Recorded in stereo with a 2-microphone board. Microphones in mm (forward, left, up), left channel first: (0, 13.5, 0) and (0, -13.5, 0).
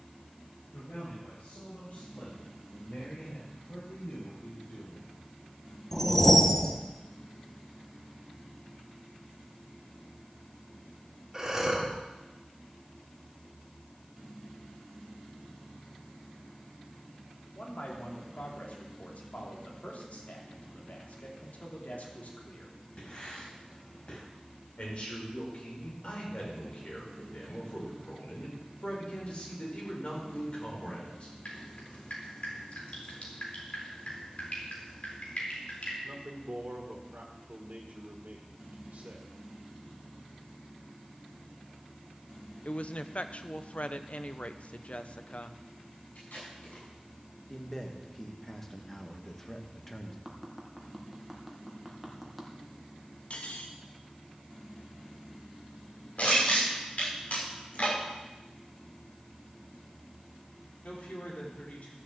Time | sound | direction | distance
0.7 | a man speaking | 70° left (ahead or behind) | 7 m
5.9 | a whoosh | 15° left (ahead or behind) | 1.2 m
11.3 | breathing | 15° right (ahead or behind) | 3 m
17.6 | a man speaking | 70° left (ahead or behind) | 3 m
23.0 | writing | 40° left (ahead or behind) | 5.5 m
24.8 | a man speaking | 45° left (ahead or behind) | 5 m
31.4 | dripping | 55° left (ahead or behind) | 4 m
36.0 | a man speaking | 80° right | 1.7 m
42.6 | a woman speaking | 55° left (ahead or behind) | 0.8 m
46.1 | tape being pulled | 70° left (ahead or behind) | 7.5 m
47.5 | a man speaking | 10° left (ahead or behind) | 1.7 m
50.2 | tapping | centre (ahead or behind) | 1.8 m
53.3 | cutlery clinking | 55° left (ahead or behind) | 1.4 m
56.2 | crushing | 60° left (ahead or behind) | 6 m
60.8 | a woman speaking | 60° left (ahead or behind) | 4 m